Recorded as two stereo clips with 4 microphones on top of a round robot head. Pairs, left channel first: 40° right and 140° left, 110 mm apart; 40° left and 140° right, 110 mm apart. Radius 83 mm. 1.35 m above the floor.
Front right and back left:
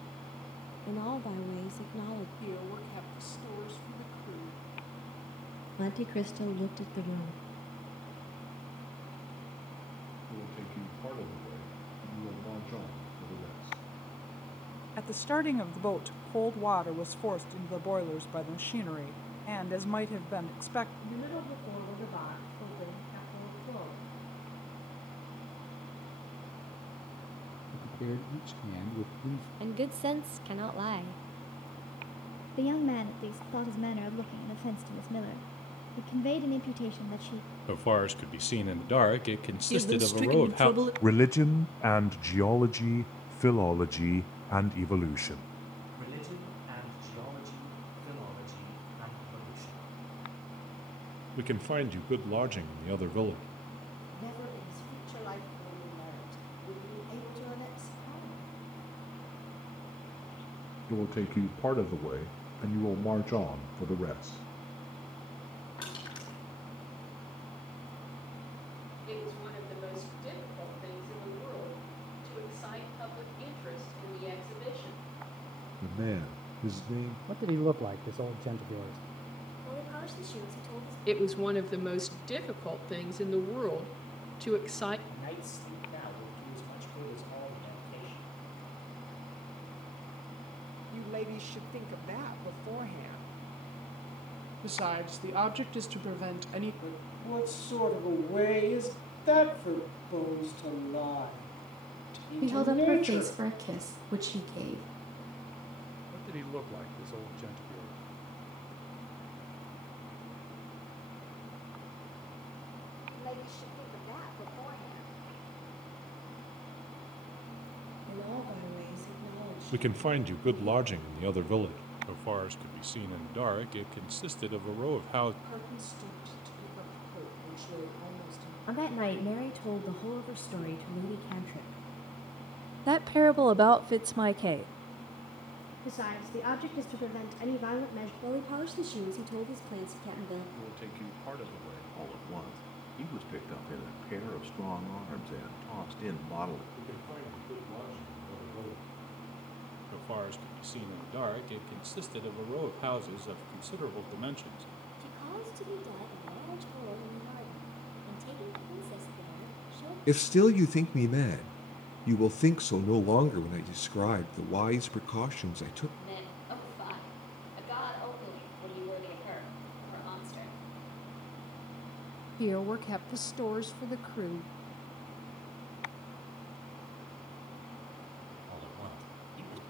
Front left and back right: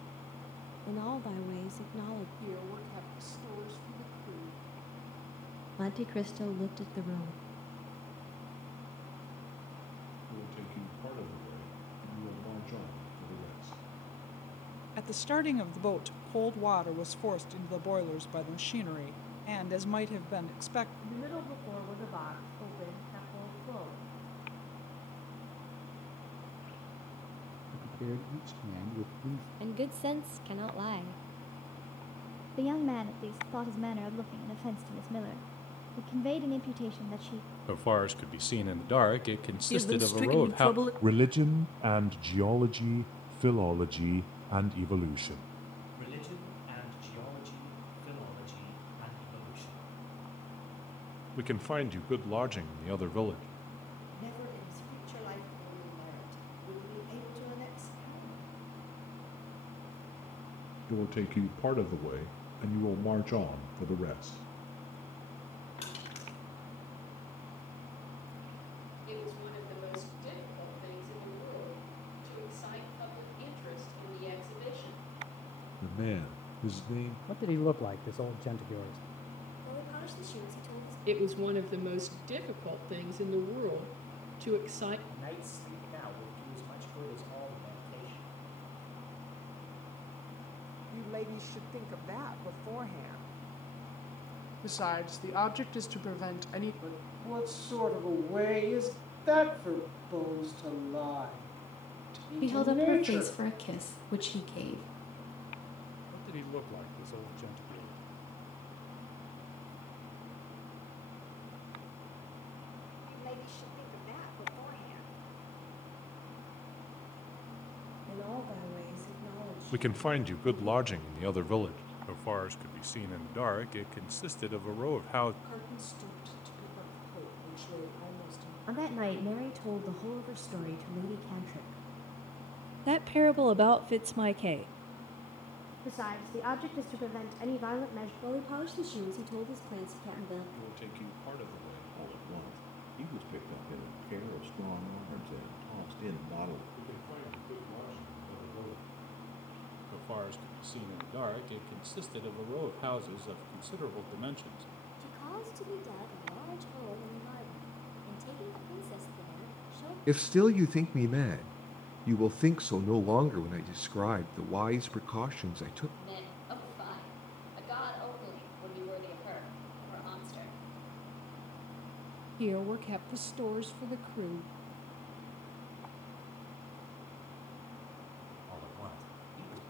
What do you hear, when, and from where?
0.9 s a woman speaking: 5° left, 0.7 m
2.4 s a woman speaking: 80° right, 3 m
5.8 s a woman speaking: 45° right, 1.5 m
10.3 s a man speaking: 35° left, 2.5 m
15.0 s a woman speaking: 30° left, 0.7 m
21.0 s a woman speaking: 30° right, 3.5 m
27.7 s a man speaking: 80° right, 1.0 m
29.6 s a woman speaking: straight behind, 0.7 m
32.6 s a woman speaking: 50° right, 0.6 m
37.7 s a man speaking: 10° right, 0.9 m
39.7 s a man speaking: 115° left, 1.6 m
41.0 s a man speaking: 105° right, 0.6 m
46.0 s a man speaking: 75° left, 6.5 m
51.4 s a man speaking: 135° left, 1.2 m
54.1 s a woman speaking: 15° left, 6.5 m
60.9 s a man speaking: 30° left, 1.2 m
65.8 s crushing: 10° left, 9.5 m
69.1 s a woman speaking: 40° left, 7.5 m
75.8 s a man speaking: 80° left, 0.9 m
77.3 s a man speaking: 85° left, 0.6 m
79.7 s a woman speaking: 45° left, 6 m
81.1 s a woman speaking: 125° right, 1.6 m
85.1 s a man speaking: 30° right, 6.5 m
90.9 s a woman speaking: 155° left, 1.7 m
94.6 s a woman speaking: 100° left, 2 m
96.8 s a woman speaking: 55° right, 7 m
102.4 s a woman speaking: 80° left, 2.5 m
106.1 s a man speaking: 60° left, 1.3 m
113.1 s a woman speaking: 20° left, 4 m
118.1 s a woman speaking: 150° left, 6.5 m
119.7 s a man speaking: 130° left, 1.2 m
122.1 s a man speaking: 110° left, 0.6 m
125.4 s a woman speaking: 90° left, 5.5 m
128.7 s a woman speaking: 80° right, 2.0 m
132.9 s a woman speaking: 165° right, 0.7 m
135.8 s a woman speaking: 35° right, 2 m
138.2 s a woman speaking: 165° left, 2.5 m
140.6 s a man speaking: 60° left, 2.5 m
141.9 s a man speaking: 120° right, 1.7 m
146.8 s a man speaking: 65° left, 5 m
149.9 s a man speaking: 175° left, 1.9 m
155.0 s a woman speaking: 105° left, 4 m
160.1 s a man speaking: 60° right, 0.8 m
166.0 s a woman speaking: 10° right, 7.5 m
172.4 s a woman speaking: 95° right, 1.0 m
178.5 s a man speaking: 155° left, 4 m